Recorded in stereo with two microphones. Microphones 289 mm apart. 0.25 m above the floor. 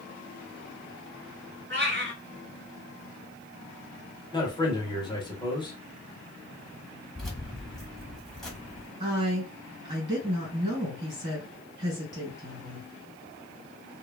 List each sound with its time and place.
1.7 s a cat meowing: 40° right (ahead or behind), 1.2 m
4.3 s a man speaking: 15° left (ahead or behind), 1.0 m
7.2 s keys jangling: centre (ahead or behind), 1.3 m
9.0 s a woman speaking: 20° right (ahead or behind), 1.8 m